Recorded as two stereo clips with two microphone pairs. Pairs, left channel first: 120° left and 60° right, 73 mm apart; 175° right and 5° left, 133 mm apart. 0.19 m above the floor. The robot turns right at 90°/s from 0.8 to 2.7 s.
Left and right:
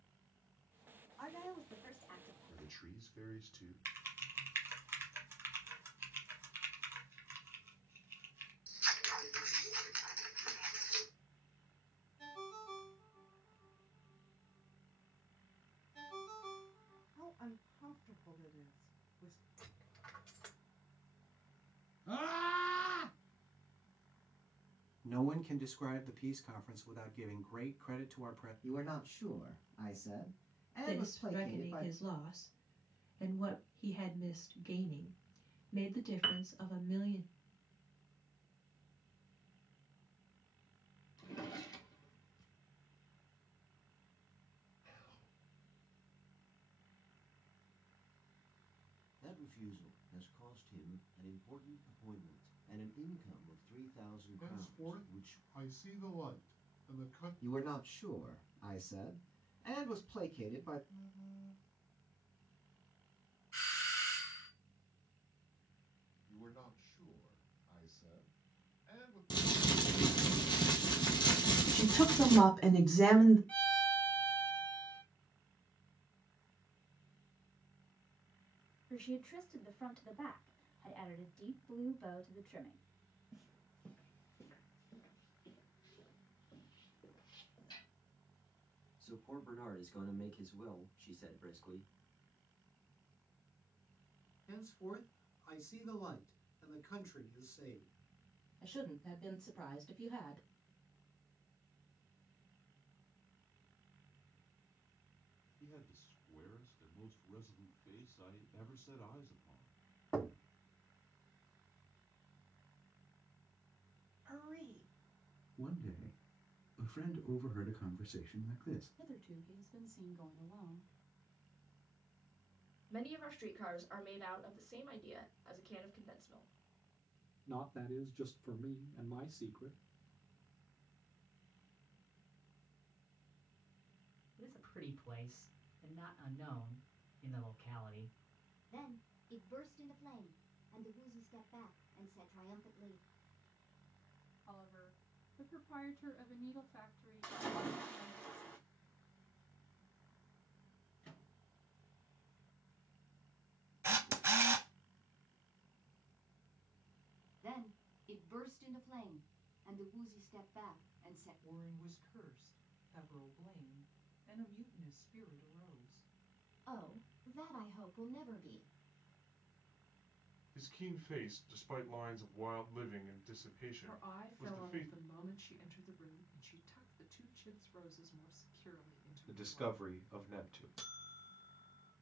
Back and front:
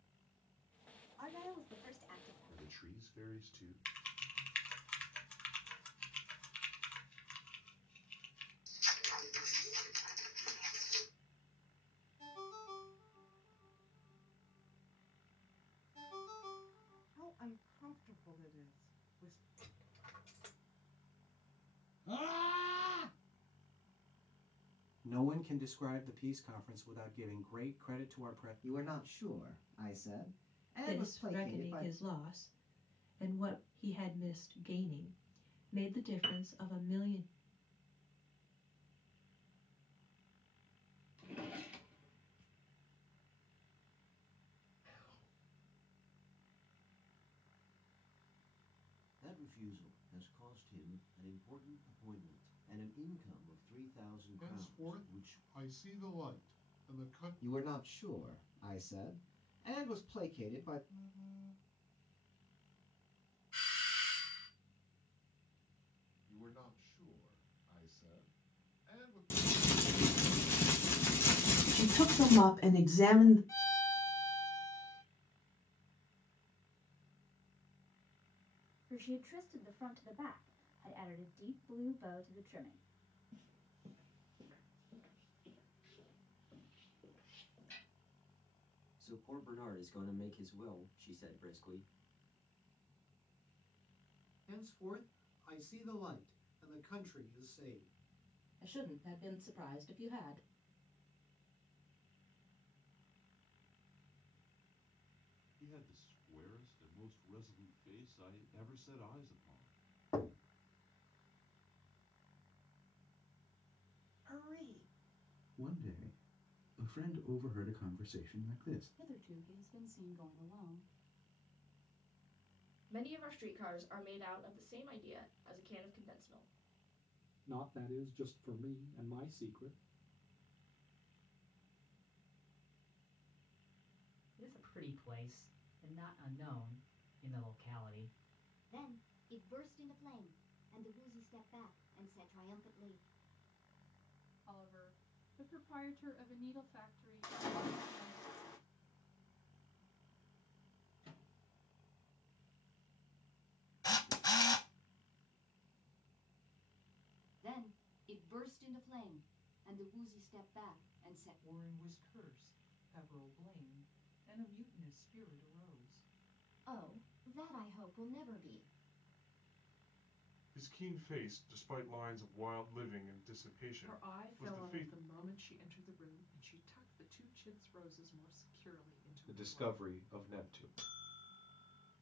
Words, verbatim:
Argyle was the first active. Are the trees fairies too? How uncomfortable it is. With ah! No one can describe the peace conference without giving great credit to our president. You are not sure, I said. And was reckoning by his loss and what he had missed gaining made the difference of a million. That refusal has cost him an important appointment and an income of three thousand crowns. Henceforth, which I see the light and the cut. You are not sure, I said, and was placated by. You were not sure, I said, and with. She took them up and examined. She had twisted the front to the back, had added a deep blue bow to the trimming. So poor Bernard is going to make his will, she said briskly. Henceforth, I see the light, and the country is saved. I shouldn't have been surprised if you had. He had the squarest and most resolute face I ever set eyes upon. Hurry! One day, a friend overheard a conversation like this. Hitherto, he has been seen going alone. Many of our streetcars are made out of the same idea as a can of condensed milk. Not, that is, just for me and my secret. It is a pretty place, and not unknown in the locality. Then it burst into flame, and the woozy stepped back and said triumphantly, Oliver, the proprietor of a needle factory. Then it burst into flame, and the woozy stepped back and said, Warren was cursed, Pepperell blamed, and a mutinous spirit arose. Oh, that I hope will never be. His keen face, despite lines of wild living and dissipation, her eye fell on it the moment she entered the room, and she tucked the two chintz roses more securely into the discovery of Neptune.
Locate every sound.
1.2 s a woman speaking: 30° left, 1.1 m; by 2.4 s 140° left, 1.1 m
2.5 s a man speaking: 20° left, 1.7 m; by 3.8 s 40° left, 1.7 m
3.9 s typing on a keyboard: 95° right, 1.0 m
8.7 s scissors: 5° left, 0.8 m
12.2 s a ringtone: 25° left, 2.5 m
17.1 s a woman speaking: 105° left, 2.5 m
19.6 s a dropped coin: 35° left, 2 m
22.1 s a scream: 175° right, 1.9 m
25.0 s a man speaking: 40° left, 1.2 m
28.6 s a man speaking: 80° left, 1.6 m
30.9 s a woman speaking: 115° left, 2 m
36.2 s a piano: 25° left, 0.6 m
41.2 s a drawer: 85° left, 0.8 m
44.8 s whispering: 110° left, 2.5 m
49.2 s a man speaking: 65° left, 1.4 m
54.4 s a man speaking: 105° left, 1.2 m
57.4 s a man speaking: 175° left, 2 m
60.9 s a phone buzzing: 125° left, 0.8 m
63.5 s a doorbell: 115° left, 2.5 m
66.3 s a man speaking: 100° left, 2.5 m
69.3 s crumpling: 115° left, 0.9 m
71.7 s a woman speaking: 160° right, 1.0 m
73.5 s a violin: 165° left, 0.6 m
78.9 s a woman speaking: 50° left, 1.2 m
83.3 s footsteps: 20° left, 0.7 m; by 87.8 s 110° left, 2 m
89.0 s a man speaking: 160° left, 1.7 m
94.5 s a man speaking: 110° left, 2.5 m
98.6 s a woman speaking: 60° left, 1.1 m
105.6 s a man speaking: 85° left, 2 m
110.1 s knocking: 175° right, 0.8 m
114.2 s a woman speaking: straight ahead, 1.5 m
115.6 s a man speaking: 45° left, 2.5 m
119.0 s a woman speaking: 35° left, 1.2 m
122.9 s a woman speaking: 35° left, 2.5 m
127.5 s a man speaking: 35° left, 1.9 m
134.4 s a man speaking: 55° left, 2.5 m
138.7 s a woman speaking: 150° left, 1.4 m
144.5 s a woman speaking: 110° left, 1.8 m
147.2 s a splash: 165° left, 1.0 m
151.0 s a microwave: 45° left, 2.5 m
153.8 s a camera shutter: 115° right, 0.7 m
157.4 s a woman speaking: 10° right, 1.5 m
161.4 s a woman speaking: 35° right, 1.6 m
166.7 s a woman speaking: 75° left, 1.8 m
170.6 s a man speaking: 20° right, 1.3 m
173.8 s a woman speaking: 120° left, 1.8 m
179.3 s a man speaking: 10° left, 1.4 m
180.8 s a buzzer: 25° left, 0.9 m